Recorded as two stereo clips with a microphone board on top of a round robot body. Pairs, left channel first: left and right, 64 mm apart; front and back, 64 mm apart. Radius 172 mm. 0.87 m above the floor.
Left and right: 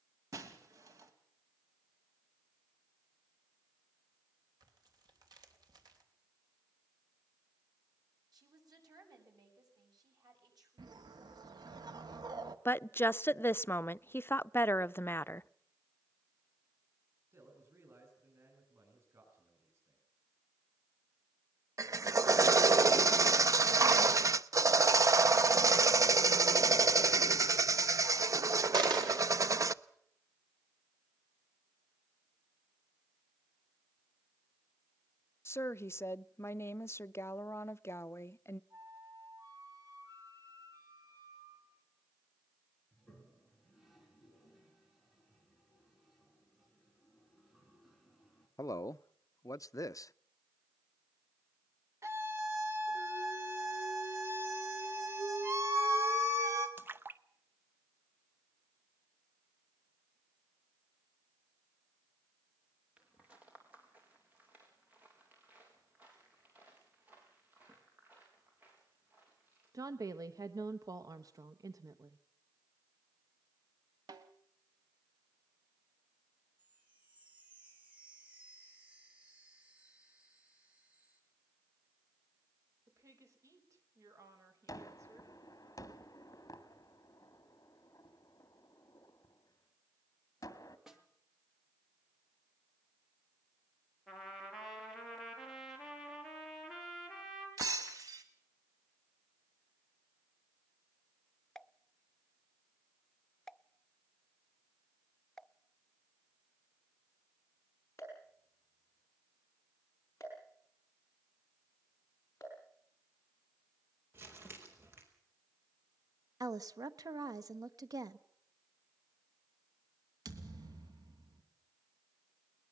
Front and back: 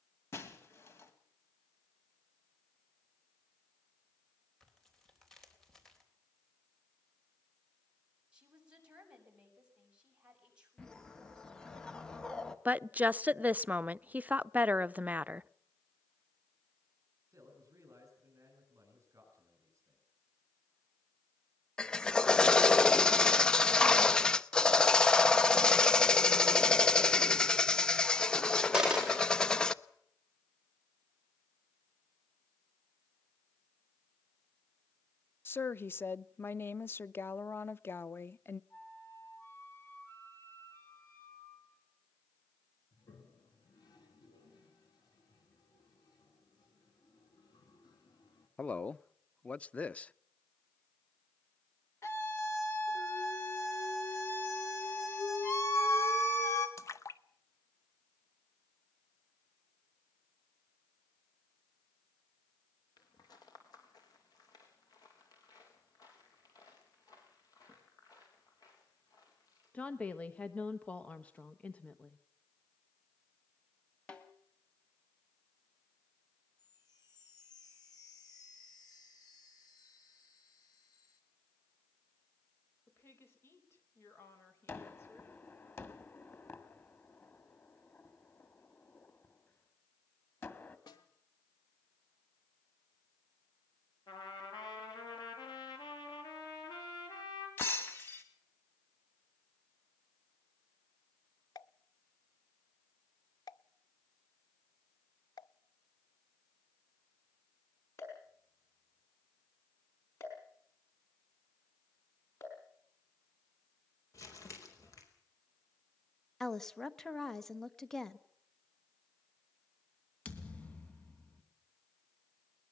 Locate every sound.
0.3 s breaking glass: 50° right, 2 m
4.6 s tearing paper: 80° right, 3.5 m
8.3 s a woman speaking: 105° right, 7 m
10.8 s a whoosh: 80° right, 1.1 m
12.7 s a woman speaking: 125° left, 0.6 m
17.3 s a man speaking: 130° right, 6.5 m
21.8 s a drill: 75° right, 0.9 m
28.7 s a dropped coin: 100° right, 2 m
35.5 s a woman speaking: 50° left, 0.7 m
38.7 s a flute: 60° right, 4 m
42.9 s a toilet flushing: straight ahead, 3.5 m
48.6 s a man speaking: 70° left, 0.6 m
52.0 s a scream: 45° right, 4 m
56.8 s a splash: 35° right, 1.1 m
63.0 s footsteps: 15° right, 2.5 m; by 69.6 s 30° right, 12.5 m
69.7 s a woman speaking: 70° right, 1.1 m
74.1 s a snare drum: 75° right, 1.5 m
76.6 s a chime: 20° right, 3.5 m
82.9 s a woman speaking: 50° right, 5 m
84.7 s a gunshot: 55° left, 1.9 m
90.9 s a snare drum: 5° right, 1.9 m
94.1 s a trumpet: straight ahead, 4.5 m
97.6 s breaking glass: 55° right, 1.1 m
101.5 s a pop: 10° left, 0.6 m
108.0 s a pop: 45° left, 5.5 m
114.1 s crumpling: 35° right, 5.5 m
116.4 s a woman speaking: 80° right, 1.2 m
120.2 s a thud: 70° right, 2.5 m